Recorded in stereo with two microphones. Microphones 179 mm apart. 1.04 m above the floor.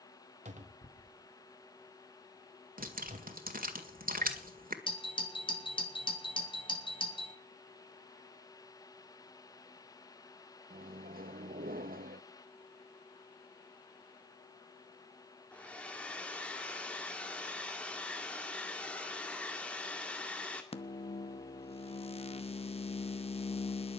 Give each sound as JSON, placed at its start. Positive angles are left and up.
{"t": 0.5, "sound": "a cupboard door", "side_deg": -45, "distance_m": 1.3}
{"t": 2.8, "sound": "dripping", "side_deg": -50, "distance_m": 1.8}
{"t": 4.9, "sound": "a doorbell", "side_deg": 30, "distance_m": 2.0}
{"t": 10.7, "sound": "a microwave", "side_deg": -55, "distance_m": 0.7}
{"t": 15.5, "sound": "a hair dryer", "side_deg": 5, "distance_m": 2.0}
{"t": 20.7, "sound": "a microwave", "side_deg": 35, "distance_m": 0.9}